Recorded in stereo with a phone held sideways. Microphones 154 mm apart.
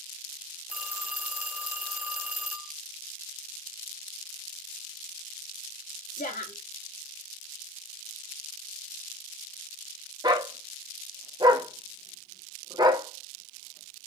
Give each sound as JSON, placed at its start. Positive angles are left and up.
{"t": 0.7, "sound": "a phone ringing", "side_deg": -10, "distance_m": 0.8}
{"t": 6.2, "sound": "a woman speaking", "side_deg": 80, "distance_m": 3.0}
{"t": 10.2, "sound": "a dog barking", "side_deg": -25, "distance_m": 0.8}